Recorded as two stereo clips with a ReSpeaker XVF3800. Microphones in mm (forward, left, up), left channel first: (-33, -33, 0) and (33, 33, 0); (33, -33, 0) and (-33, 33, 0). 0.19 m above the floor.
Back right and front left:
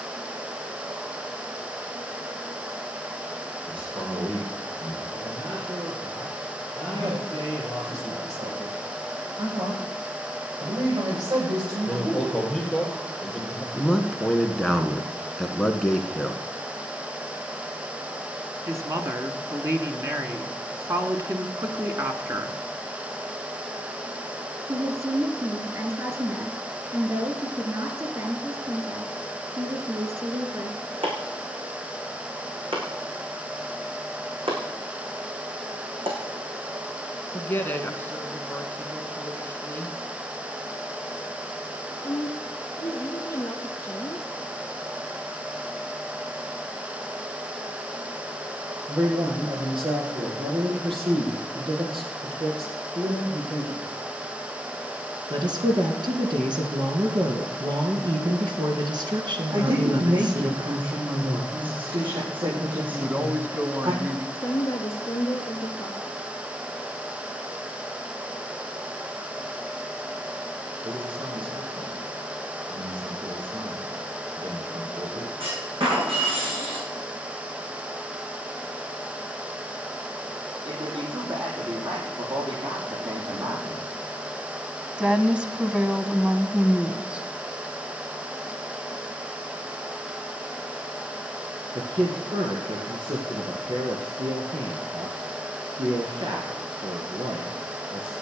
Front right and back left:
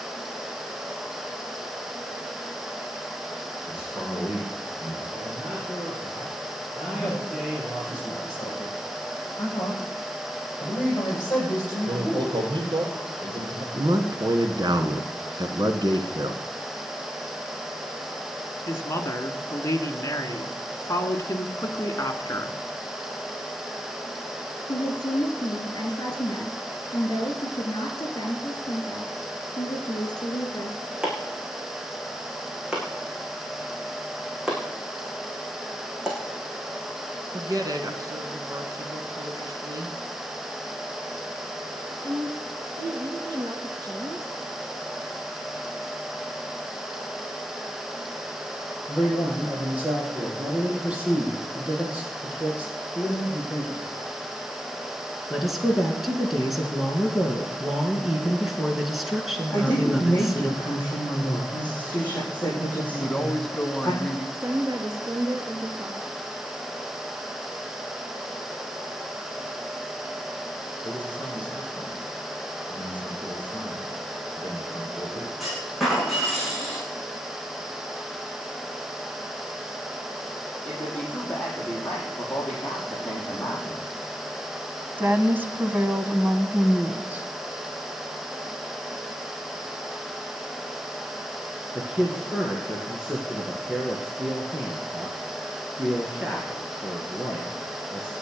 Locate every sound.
3.7 s a man speaking: 50° left, 7 m
5.1 s a man speaking: 55° left, 4.5 m
6.9 s a man speaking: 15° left, 9 m
11.8 s a man speaking: 140° left, 4.5 m
13.7 s a man speaking: 140° left, 1.9 m
18.7 s a woman speaking: straight ahead, 1.8 m
24.7 s a woman speaking: 10° right, 3.5 m
31.0 s chopping: 55° left, 5.5 m
37.3 s a woman speaking: 160° left, 1.7 m
42.0 s a woman speaking: 165° left, 2 m
48.9 s a man speaking: 60° left, 6.5 m
55.3 s a woman speaking: 50° left, 3 m
59.5 s a woman speaking: 30° left, 8 m
62.9 s a man speaking: 35° left, 1.5 m
64.3 s a woman speaking: 175° left, 3 m
70.8 s a man speaking: 25° left, 9 m
75.4 s a clunk: 45° left, 7.5 m
80.7 s a man speaking: 30° left, 7 m
85.0 s a woman speaking: 105° left, 1.1 m
91.8 s a man speaking: 55° left, 2.5 m